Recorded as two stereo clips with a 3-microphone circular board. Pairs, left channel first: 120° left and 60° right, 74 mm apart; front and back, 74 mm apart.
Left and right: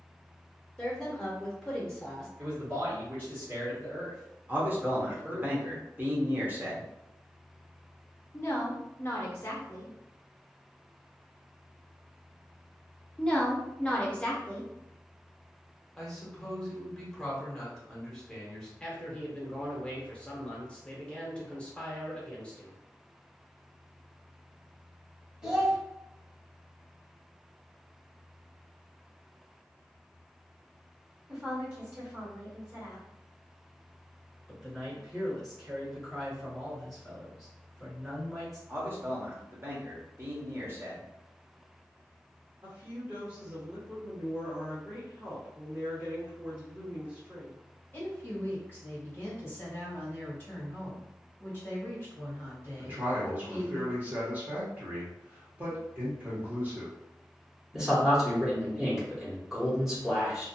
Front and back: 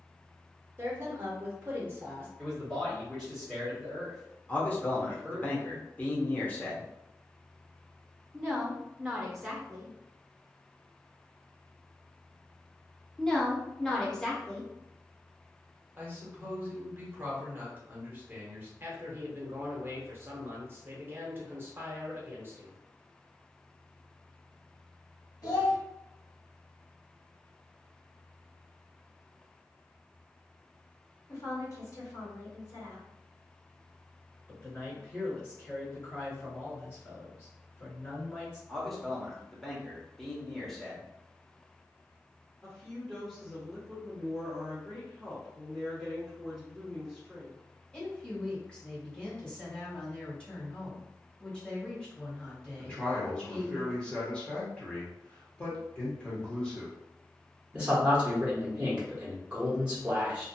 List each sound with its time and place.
0.8 s a woman speaking: 165° right, 0.8 m
2.4 s a man speaking: 80° right, 1.3 m
4.5 s a man speaking: 40° right, 0.8 m
8.3 s a woman speaking: 95° left, 0.8 m
13.2 s a woman speaking: 65° left, 0.7 m
16.0 s a man speaking: 165° right, 1.0 m
18.8 s a man speaking: straight behind, 0.8 m
25.4 s a child speaking: 20° left, 1.6 m
31.3 s a woman speaking: straight ahead, 1.8 m
34.5 s a man speaking: 30° left, 1.9 m
38.7 s a man speaking: 80° right, 1.0 m
42.6 s a woman speaking: 70° right, 1.4 m
47.9 s a woman speaking: 75° left, 1.5 m
52.8 s a man speaking: 55° right, 1.1 m
57.7 s a man speaking: 130° right, 0.8 m